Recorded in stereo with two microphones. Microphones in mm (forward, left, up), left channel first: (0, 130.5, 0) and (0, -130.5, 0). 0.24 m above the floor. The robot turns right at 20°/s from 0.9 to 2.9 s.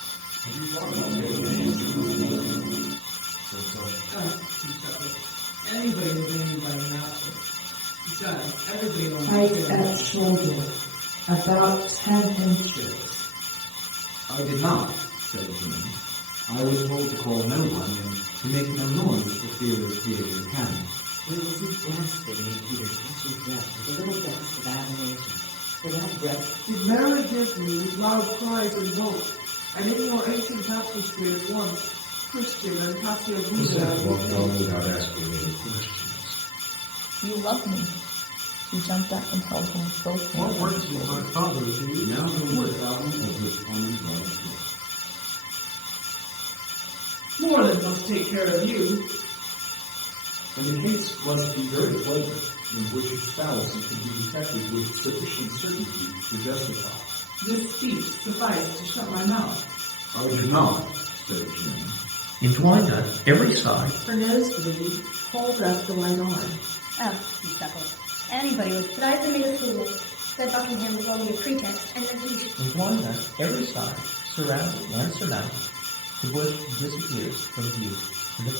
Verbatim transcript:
Anybody with anybody now. Everybody on height at shoulder, about ten inches. I did not, said Jim. I was told to call no one and to make no noise for fear of hearing cannon. It was his death that made Peter catch his breath with a little gasp of admiration. For that breath, his marriage against me with loud cries and hope. And in your ancient tapestry at once, Christian and Katia Buddha won't tell me without asking any questions. You love me. He jumped up and held him both. What words is my father to you? Now the word album of his own life. More than must take care of you. And in haste must be very pleasant, in which his fallacy can be detected with sufficient certainty to justify. This speech sufficed to shut my mouth. I did not, said Jim. Entwined on every side. Her nose bleed, hold up the light on. Oh, he chuckled. Anybody would. But I've been made a fool. Said Buckingham was only a pretext, and then he... Entwined on every side, surrounded and surmounted, the bush disappears from view.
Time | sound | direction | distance
0.4 | a man speaking | 135° right | 4.5 m
4.1 | a woman speaking | 45° left (ahead or behind) | 2.5 m
9.3 | a woman speaking | 45° right (ahead or behind) | 2.5 m
14.3 | a man speaking | centre (ahead or behind) | 2.5 m
21.3 | a man speaking | 20° right (ahead or behind) | 5 m
26.7 | a woman speaking | 75° right (ahead or behind) | 6 m
33.5 | a man speaking | 20° right (ahead or behind) | 4.5 m
37.2 | a woman speaking | 15° left (ahead or behind) | 0.9 m
40.4 | a man speaking | 10° right (ahead or behind) | 2.5 m
42.0 | a man speaking | 50° right (ahead or behind) | 3.5 m
47.4 | a woman speaking | 35° right (ahead or behind) | 3 m
50.6 | a man speaking | 55° right (ahead or behind) | 6 m
57.4 | a woman speaking | 60° right (ahead or behind) | 3 m
60.1 | a man speaking | 70° right (ahead or behind) | 6.5 m
62.4 | a man speaking | 50° right (ahead or behind) | 1.5 m
64.1 | a woman speaking | 15° right (ahead or behind) | 3 m
67.0 | a woman speaking | 5° left (ahead or behind) | 1.2 m
69.0 | a woman speaking | 35° left (ahead or behind) | 1.7 m
72.6 | a man speaking | 20° right (ahead or behind) | 1.0 m